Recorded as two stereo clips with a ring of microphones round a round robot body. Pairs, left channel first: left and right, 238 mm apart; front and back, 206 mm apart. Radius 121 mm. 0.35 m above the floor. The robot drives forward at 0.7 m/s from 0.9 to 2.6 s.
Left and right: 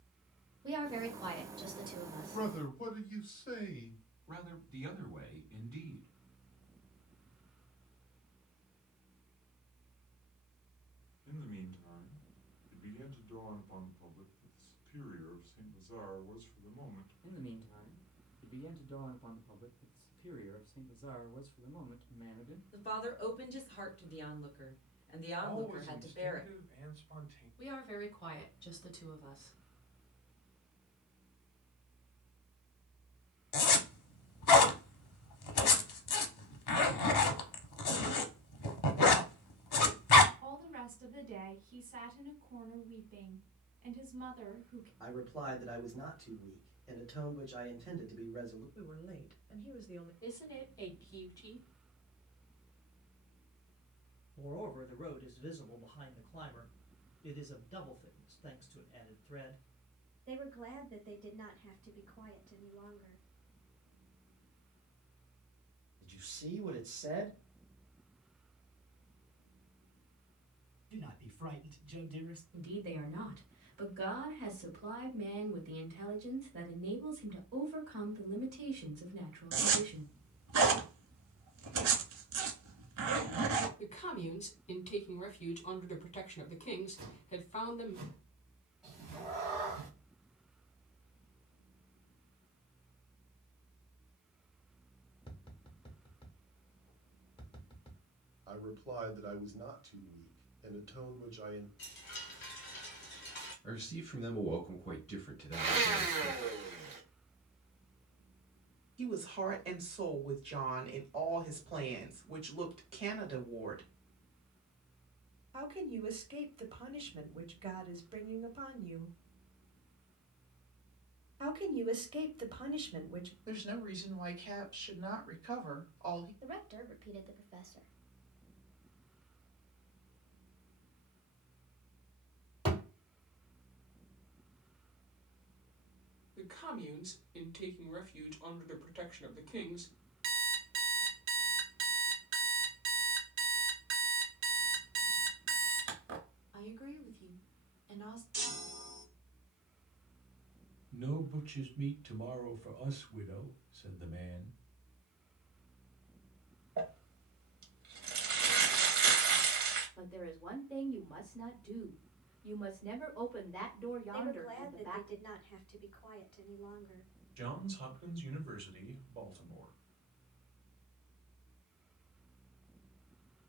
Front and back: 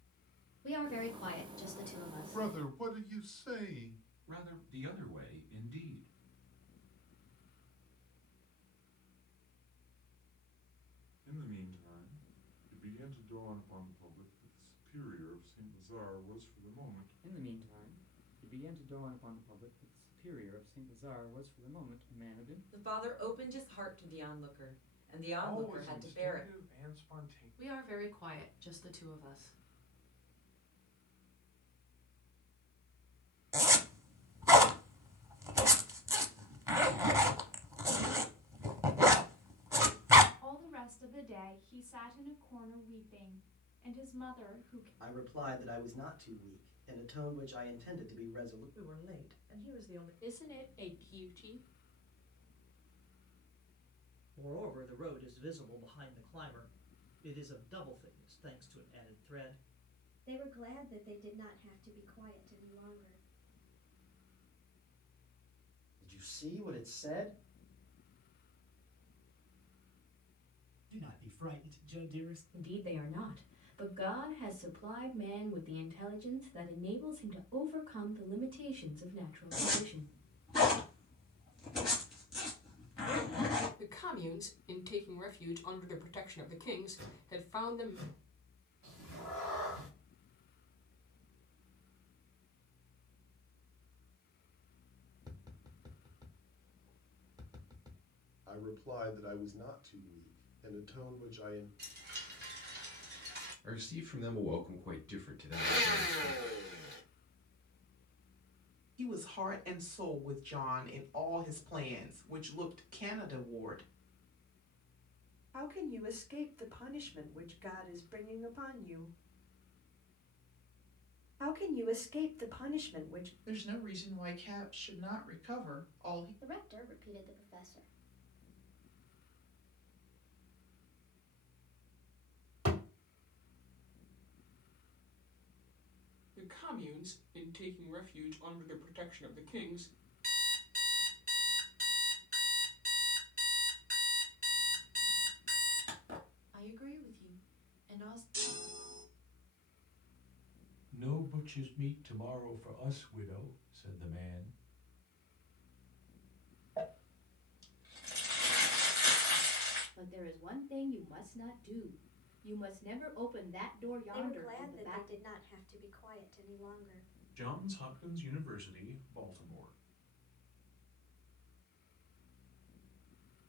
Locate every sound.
0.6 s a woman speaking: 25° right, 1.4 m; by 2.4 s 125° right, 1.2 m
2.3 s a man speaking: 65° left, 0.9 m; by 4.0 s 85° left, 0.9 m
4.3 s a man speaking: 165° right, 1.8 m
11.2 s a man speaking: 155° left, 1.8 m
17.2 s a man speaking: 145° left, 1.2 m
22.7 s a woman speaking: 145° left, 1.9 m
25.4 s a man speaking: 140° right, 1.6 m
27.6 s a woman speaking: 110° left, 1.5 m
33.5 s a zipper: 105° left, 0.6 m
40.4 s a woman speaking: 95° right, 1.0 m
45.0 s a man speaking: straight behind, 1.4 m
48.8 s a woman speaking: 120° left, 1.2 m
50.2 s a woman speaking: 45° left, 0.8 m
54.4 s a man speaking: 100° left, 1.3 m
60.3 s a woman speaking: 135° right, 1.2 m
66.0 s a man speaking: 115° right, 0.9 m
70.9 s a man speaking: 165° right, 2.5 m
72.5 s a woman speaking: 120° right, 1.5 m
79.5 s a zipper: 90° right, 1.0 m
83.8 s a man speaking: 60° left, 0.9 m
87.0 s a whoosh: 160° right, 2.0 m
88.8 s a cat meowing: straight behind, 1.4 m
95.3 s tapping: 130° left, 0.7 m
98.5 s a man speaking: 140° right, 1.0 m
101.8 s a chime: 135° left, 0.9 m
103.6 s a man speaking: 125° left, 1.3 m
105.5 s a blender: 150° right, 1.9 m
109.0 s a woman speaking: 145° right, 1.3 m
115.5 s a woman speaking: 115° right, 0.8 m
121.4 s a woman speaking: 125° right, 0.8 m
123.5 s a woman speaking: 150° right, 1.7 m
126.4 s a woman speaking: 125° right, 0.9 m
132.7 s a thud: 160° right, 1.8 m
136.4 s a man speaking: straight behind, 1.2 m
140.2 s an alarm clock: 125° right, 1.0 m
146.5 s a woman speaking: 145° left, 1.4 m
148.3 s a chime: 175° right, 2 m
150.9 s a man speaking: 145° right, 2.0 m
156.8 s crumpling: 115° right, 0.9 m
160.0 s a woman speaking: 175° left, 0.9 m
164.1 s a woman speaking: 60° left, 0.9 m
167.4 s a man speaking: 150° right, 1.7 m